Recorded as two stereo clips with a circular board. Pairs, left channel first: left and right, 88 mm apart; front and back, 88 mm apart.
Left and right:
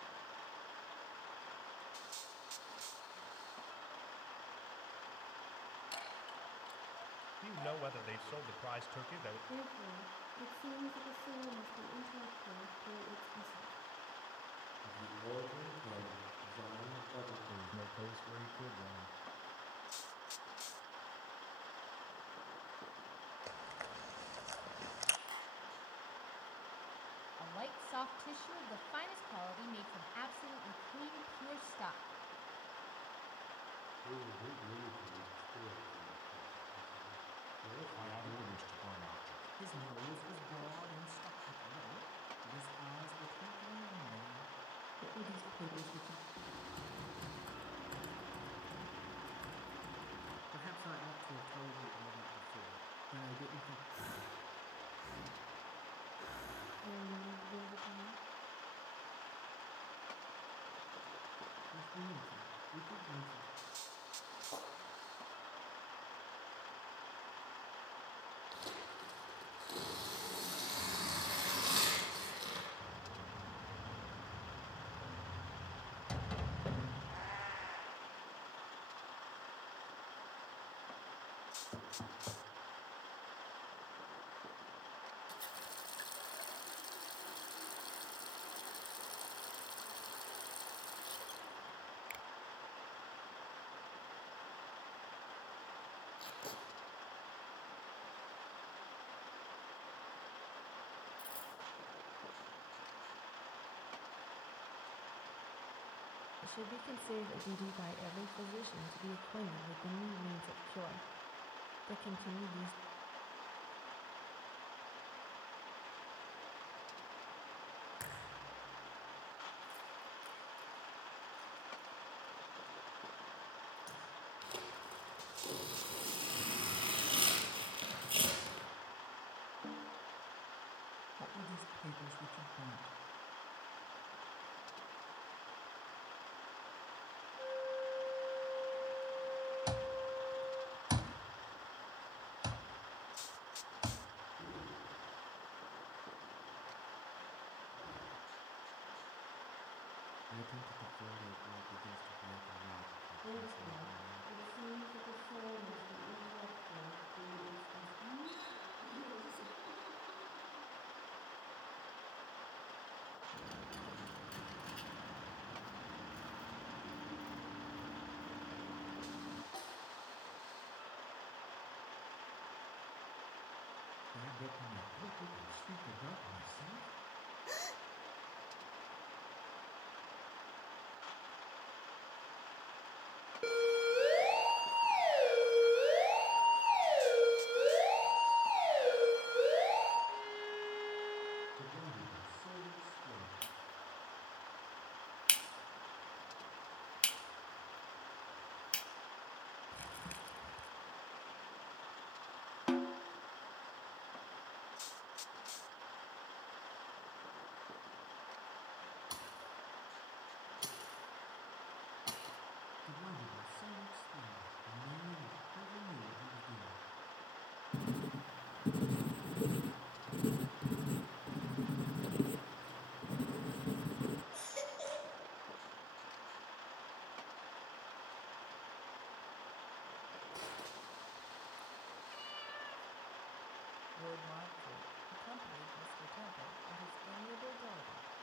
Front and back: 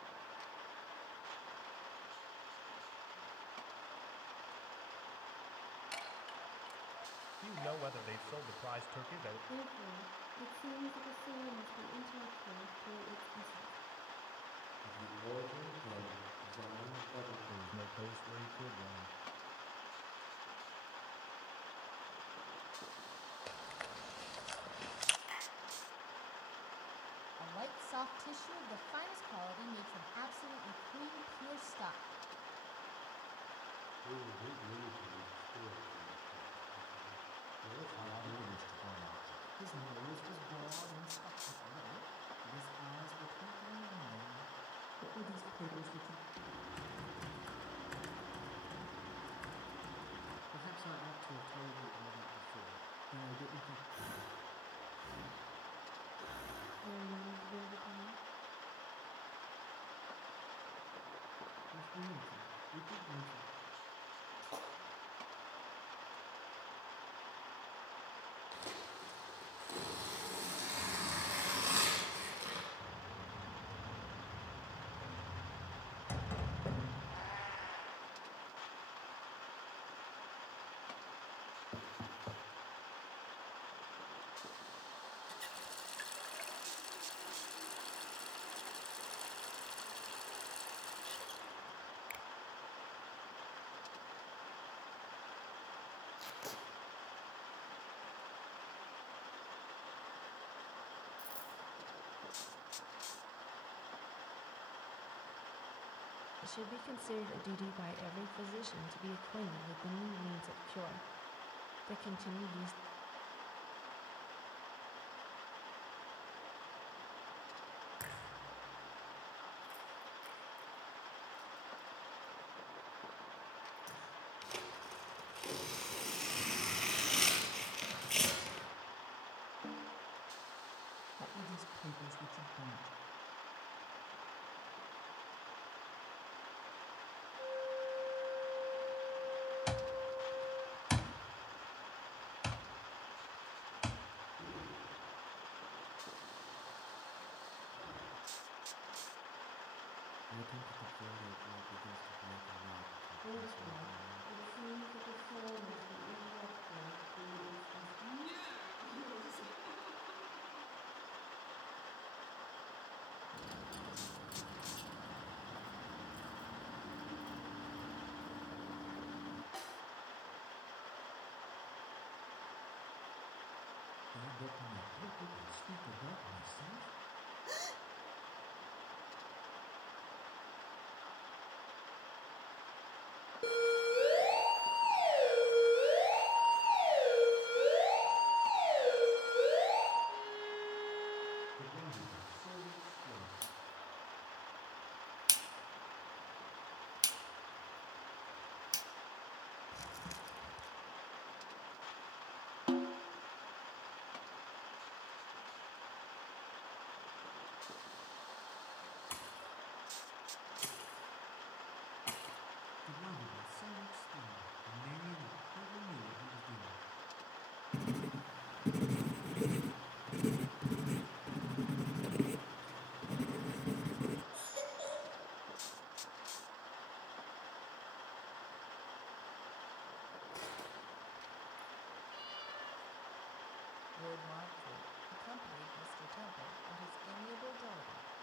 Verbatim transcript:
Do you know whether they sold the prize turkeys? Therefore, it seems that the soul must be intellectual through its essence. The order of John Butler. There was no place where he could run. A white, soft tissue of the finest quality made from absolutely clean, pure stock. Ooh, we really do. Our orders to burn out. His nose was broad and stuck with leather, and his eyes were twinkling and merry. What were these papers which he... Perhaps I ought to have told you all that before, when I didn't think... Are you willing to give it to me? What's the answer? You could answer. It should be considered a duty by every physician to be acquainted with the new means of cure. The continued use What were these papers which you burnt? I think that the forty-eight world begins to break a lot. Therefore, it seems that the soul must be intellectual through its essence. I bet my paper and speak about myself. The wonder was so extended, and Marion hardly knew what he was doing. Lord Watford accompanied Mister Temple and his amiable daughter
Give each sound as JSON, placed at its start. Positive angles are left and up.
{"t": 5.9, "sound": "a chime", "azimuth_deg": 85, "distance_m": 5.5}
{"t": 7.4, "sound": "a man speaking", "azimuth_deg": 175, "distance_m": 1.3}
{"t": 9.5, "sound": "a woman speaking", "azimuth_deg": -35, "distance_m": 4.0}
{"t": 14.8, "sound": "a man speaking", "azimuth_deg": 25, "distance_m": 9.0}
{"t": 17.5, "sound": "a man speaking", "azimuth_deg": -150, "distance_m": 1.2}
{"t": 23.5, "sound": "chewing", "azimuth_deg": -85, "distance_m": 0.8}
{"t": 25.3, "sound": "a clap", "azimuth_deg": -105, "distance_m": 1.8}
{"t": 27.4, "sound": "a woman speaking", "azimuth_deg": 160, "distance_m": 1.3}
{"t": 34.0, "sound": "a man speaking", "azimuth_deg": -155, "distance_m": 4.5}
{"t": 38.0, "sound": "a man speaking", "azimuth_deg": 5, "distance_m": 2.0}
{"t": 39.6, "sound": "a man speaking", "azimuth_deg": -145, "distance_m": 2.5}
{"t": 45.0, "sound": "a woman speaking", "azimuth_deg": -55, "distance_m": 3.5}
{"t": 46.4, "sound": "typing on a keyboard", "azimuth_deg": -95, "distance_m": 2.5}
{"t": 50.5, "sound": "a man speaking", "azimuth_deg": -20, "distance_m": 3.0}
{"t": 53.9, "sound": "a gasp", "azimuth_deg": 140, "distance_m": 4.0}
{"t": 56.6, "sound": "a woman speaking", "azimuth_deg": 95, "distance_m": 3.5}
{"t": 61.7, "sound": "a man speaking", "azimuth_deg": 145, "distance_m": 4.0}
{"t": 64.4, "sound": "a splash", "azimuth_deg": 140, "distance_m": 6.0}
{"t": 68.5, "sound": "tearing paper", "azimuth_deg": -120, "distance_m": 9.0}
{"t": 72.8, "sound": "a sliding door", "azimuth_deg": 25, "distance_m": 1.2}
{"t": 77.1, "sound": "a cat meowing", "azimuth_deg": -35, "distance_m": 7.5}
{"t": 81.7, "sound": "knocking", "azimuth_deg": 165, "distance_m": 1.4}
{"t": 85.3, "sound": "a running tap", "azimuth_deg": 80, "distance_m": 1.2}
{"t": 92.1, "sound": "a finger snap", "azimuth_deg": -135, "distance_m": 0.7}
{"t": 96.2, "sound": "tape being pulled", "azimuth_deg": 90, "distance_m": 3.0}
{"t": 101.2, "sound": "a dropped coin", "azimuth_deg": 80, "distance_m": 3.5}
{"t": 106.4, "sound": "a woman speaking", "azimuth_deg": 70, "distance_m": 1.0}
{"t": 118.0, "sound": "a crack", "azimuth_deg": -130, "distance_m": 7.5}
{"t": 124.4, "sound": "tearing paper", "azimuth_deg": -85, "distance_m": 5.0}
{"t": 129.6, "sound": "a snare drum", "azimuth_deg": -110, "distance_m": 5.0}
{"t": 131.2, "sound": "a woman speaking", "azimuth_deg": 30, "distance_m": 2.0}
{"t": 137.4, "sound": "a flute", "azimuth_deg": -175, "distance_m": 5.0}
{"t": 139.7, "sound": "an alarm clock", "azimuth_deg": -85, "distance_m": 1.1}
{"t": 144.4, "sound": "breathing", "azimuth_deg": 115, "distance_m": 1.4}
{"t": 150.3, "sound": "a man speaking", "azimuth_deg": 145, "distance_m": 2.5}
{"t": 153.2, "sound": "a woman speaking", "azimuth_deg": -45, "distance_m": 9.5}
{"t": 158.0, "sound": "laughter", "azimuth_deg": -95, "distance_m": 3.5}
{"t": 163.3, "sound": "a dropped coin", "azimuth_deg": 15, "distance_m": 1.5}
{"t": 169.5, "sound": "a snare drum", "azimuth_deg": 95, "distance_m": 2.0}
{"t": 174.1, "sound": "a man speaking", "azimuth_deg": 15, "distance_m": 4.0}
{"t": 177.5, "sound": "a gasp", "azimuth_deg": 140, "distance_m": 0.6}
{"t": 183.4, "sound": "a siren", "azimuth_deg": -10, "distance_m": 6.0}
{"t": 190.1, "sound": "a violin", "azimuth_deg": -10, "distance_m": 5.5}
{"t": 191.6, "sound": "a man speaking", "azimuth_deg": -100, "distance_m": 7.5}
{"t": 193.4, "sound": "a clap", "azimuth_deg": 165, "distance_m": 1.0}
{"t": 199.7, "sound": "crumpling", "azimuth_deg": 30, "distance_m": 1.8}
{"t": 202.7, "sound": "a snare drum", "azimuth_deg": -175, "distance_m": 0.6}
{"t": 209.1, "sound": "a pop", "azimuth_deg": -60, "distance_m": 2.5}
{"t": 212.9, "sound": "a man speaking", "azimuth_deg": -90, "distance_m": 3.0}
{"t": 217.7, "sound": "writing", "azimuth_deg": 95, "distance_m": 0.9}
{"t": 224.3, "sound": "a baby crying", "azimuth_deg": 175, "distance_m": 4.5}
{"t": 230.3, "sound": "crushing", "azimuth_deg": -45, "distance_m": 7.5}
{"t": 232.1, "sound": "a cat meowing", "azimuth_deg": 165, "distance_m": 1.9}
{"t": 234.0, "sound": "a woman speaking", "azimuth_deg": -80, "distance_m": 1.2}